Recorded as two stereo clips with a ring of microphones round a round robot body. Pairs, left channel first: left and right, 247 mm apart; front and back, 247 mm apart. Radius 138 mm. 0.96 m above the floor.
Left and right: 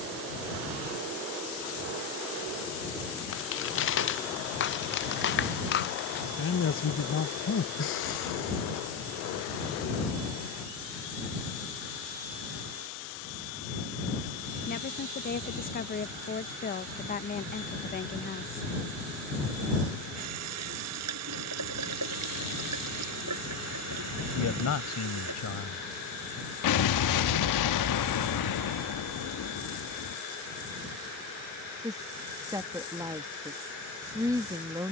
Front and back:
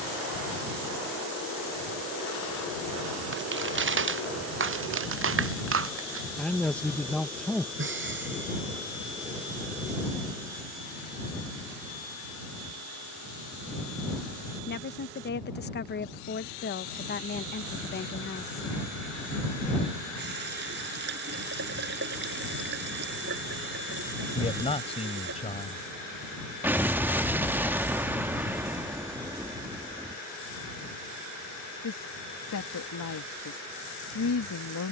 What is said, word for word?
And as we did not think, never since the day of the discovery of the forged bills had that man entered the banking house. We have not seen the child. This separate life, this freezing loneliness.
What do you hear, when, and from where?
3.3 s footsteps: 135° left; by 6.3 s 145° left
6.4 s a man speaking: 85° left
7.8 s breathing: 140° left
14.7 s a woman speaking: 40° left
20.2 s a running tap: 125° right
24.3 s a man speaking: 65° left
26.6 s an explosion: 100° left
31.8 s a woman speaking: 15° right